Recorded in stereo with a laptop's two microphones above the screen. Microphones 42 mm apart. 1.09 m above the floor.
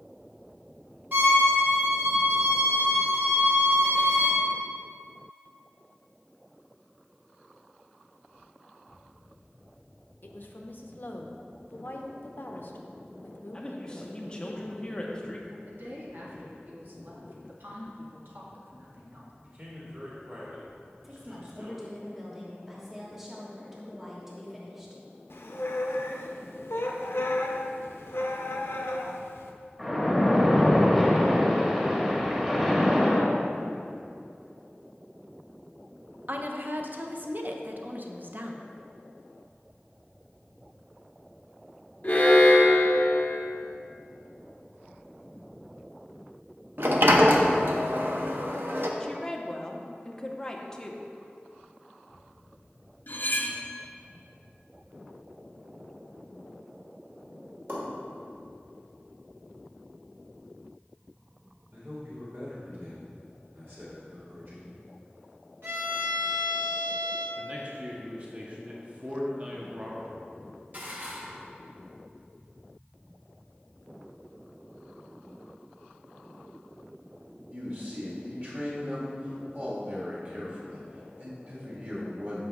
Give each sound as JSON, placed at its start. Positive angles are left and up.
{"t": 1.1, "sound": "a violin", "side_deg": -55, "distance_m": 1.8}
{"t": 10.2, "sound": "a woman speaking", "side_deg": 55, "distance_m": 0.7}
{"t": 13.5, "sound": "a man speaking", "side_deg": 20, "distance_m": 1.0}
{"t": 15.7, "sound": "a woman speaking", "side_deg": -60, "distance_m": 1.6}
{"t": 19.4, "sound": "a man speaking", "side_deg": -50, "distance_m": 2.5}
{"t": 21.0, "sound": "a woman speaking", "side_deg": -10, "distance_m": 1.3}
{"t": 25.3, "sound": "a squeak", "side_deg": 75, "distance_m": 0.6}
{"t": 29.8, "sound": "a splash", "side_deg": -10, "distance_m": 1.0}
{"t": 36.3, "sound": "a woman speaking", "side_deg": -50, "distance_m": 0.5}
{"t": 42.0, "sound": "an alarm", "side_deg": 40, "distance_m": 1.9}
{"t": 46.8, "sound": "a sliding door", "side_deg": -60, "distance_m": 0.6}
{"t": 49.0, "sound": "a woman speaking", "side_deg": 15, "distance_m": 0.8}
{"t": 53.1, "sound": "cutlery clinking", "side_deg": 55, "distance_m": 0.6}
{"t": 57.7, "sound": "a pop", "side_deg": -75, "distance_m": 2.5}
{"t": 61.7, "sound": "a man speaking", "side_deg": -65, "distance_m": 2.5}
{"t": 65.6, "sound": "a violin", "side_deg": -75, "distance_m": 1.6}
{"t": 67.4, "sound": "a man speaking", "side_deg": -30, "distance_m": 0.8}
{"t": 70.7, "sound": "dishes clattering", "side_deg": -45, "distance_m": 1.0}
{"t": 77.5, "sound": "a man speaking", "side_deg": -45, "distance_m": 1.6}